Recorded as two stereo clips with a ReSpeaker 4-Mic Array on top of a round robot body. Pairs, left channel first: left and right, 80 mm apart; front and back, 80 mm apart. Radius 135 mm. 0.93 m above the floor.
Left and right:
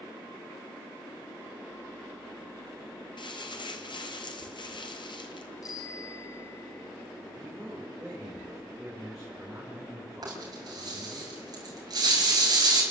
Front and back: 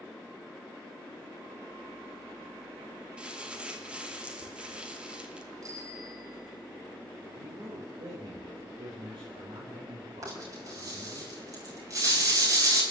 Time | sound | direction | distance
3.2 | crumpling | 105° left | 3 m
5.6 | a bicycle bell | 130° left | 3.5 m
7.4 | a man speaking | 175° right | 5 m
10.2 | a rattle | 135° right | 7 m